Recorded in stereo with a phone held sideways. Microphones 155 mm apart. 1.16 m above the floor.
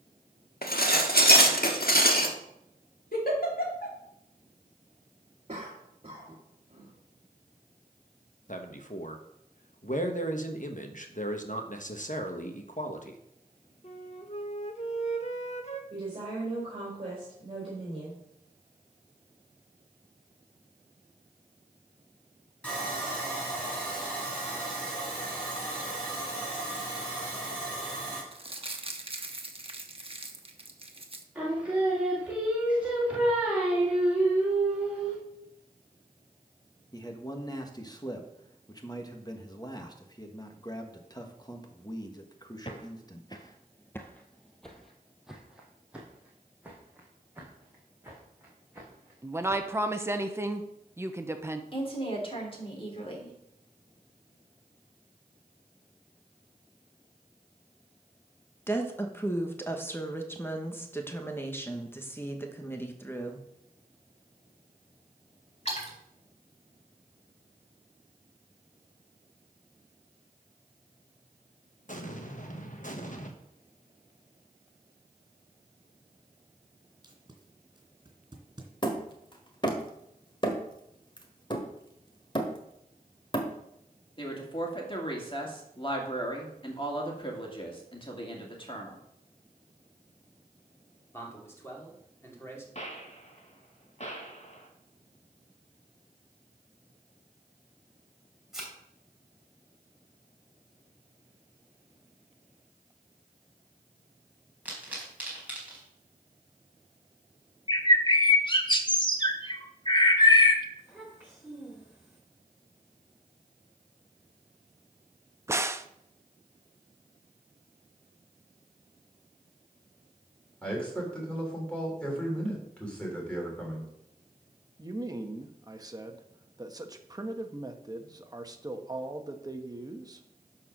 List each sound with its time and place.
0.6 s dishes clattering: 75° left (ahead or behind), 1.4 m
3.1 s a giggle: 70° left (ahead or behind), 2.5 m
5.5 s a cough: 40° right (ahead or behind), 2.5 m
8.5 s a man speaking: 55° left (ahead or behind), 1.2 m
13.8 s a flute: 45° left (ahead or behind), 1.1 m
15.9 s a woman speaking: 35° right (ahead or behind), 4 m
22.6 s sawing: 5° left (ahead or behind), 5.5 m
28.3 s crumpling: 35° right (ahead or behind), 1.0 m
31.4 s singing: 10° right (ahead or behind), 2.5 m
36.9 s a man speaking: 25° left (ahead or behind), 1.4 m
42.6 s footsteps: 35° left (ahead or behind), 1.4 m; by 50.2 s 15° right (ahead or behind), 6 m
49.2 s a woman speaking: 15° right (ahead or behind), 1.0 m
51.7 s a woman speaking: 35° left (ahead or behind), 3 m
58.7 s a woman speaking: 15° left (ahead or behind), 1.3 m
65.7 s a splash: 45° left (ahead or behind), 4.5 m
71.9 s an explosion: 55° left (ahead or behind), 1.3 m
77.0 s tape being pulled: 25° right (ahead or behind), 2.5 m
78.8 s hammering: 30° left (ahead or behind), 1.5 m
84.2 s a woman speaking: 35° left (ahead or behind), 2.5 m
91.1 s a man speaking: 15° left (ahead or behind), 2.5 m
92.8 s a gunshot: 45° left (ahead or behind), 1.6 m
98.5 s a thud: 5° right (ahead or behind), 3 m
104.7 s a pop: 10° right (ahead or behind), 4 m
107.7 s a bird: 30° left (ahead or behind), 0.9 m
110.8 s a child speaking: 5° right (ahead or behind), 4 m
115.5 s a crack: 15° right (ahead or behind), 0.5 m
120.6 s a man speaking: 5° left (ahead or behind), 3.5 m
124.8 s a man speaking: 25° right (ahead or behind), 1.1 m